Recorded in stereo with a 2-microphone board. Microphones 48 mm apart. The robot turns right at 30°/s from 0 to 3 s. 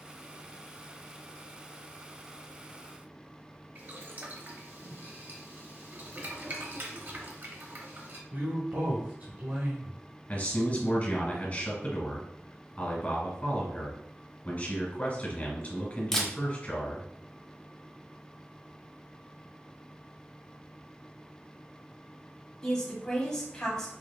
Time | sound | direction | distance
3.8 | boiling | 45° right (ahead or behind) | 0.8 m
8.3 | a woman speaking | 45° right (ahead or behind) | 1.4 m
10.3 | a man speaking | 35° left (ahead or behind) | 1.4 m
16.1 | a camera shutter | 10° left (ahead or behind) | 1.1 m
22.6 | a woman speaking | 15° left (ahead or behind) | 1.2 m